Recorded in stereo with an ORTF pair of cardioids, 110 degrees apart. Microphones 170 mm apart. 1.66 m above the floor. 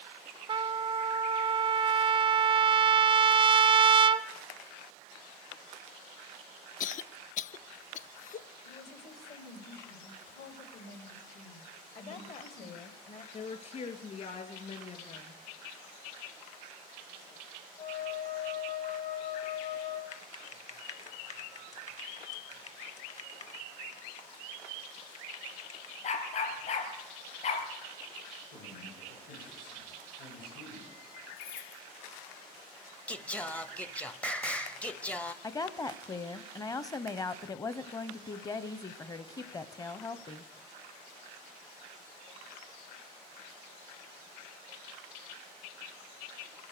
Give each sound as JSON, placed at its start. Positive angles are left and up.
{"t": 0.5, "sound": "a trumpet", "azimuth_deg": -30, "distance_m": 0.5}
{"t": 6.8, "sound": "a cough", "azimuth_deg": 50, "distance_m": 0.5}
{"t": 8.7, "sound": "a woman speaking", "azimuth_deg": 65, "distance_m": 3.5}
{"t": 11.9, "sound": "a woman speaking", "azimuth_deg": 45, "distance_m": 1.3}
{"t": 13.3, "sound": "a woman speaking", "azimuth_deg": 45, "distance_m": 2.5}
{"t": 17.8, "sound": "a flute", "azimuth_deg": 65, "distance_m": 4.5}
{"t": 20.1, "sound": "typing on a keyboard", "azimuth_deg": 40, "distance_m": 1.7}
{"t": 26.0, "sound": "a dog barking", "azimuth_deg": 50, "distance_m": 4.0}
{"t": 28.5, "sound": "a man speaking", "azimuth_deg": 65, "distance_m": 4.5}
{"t": 31.4, "sound": "keys jangling", "azimuth_deg": 45, "distance_m": 2.0}
{"t": 33.1, "sound": "singing", "azimuth_deg": 5, "distance_m": 0.6}
{"t": 35.4, "sound": "a woman speaking", "azimuth_deg": 20, "distance_m": 0.8}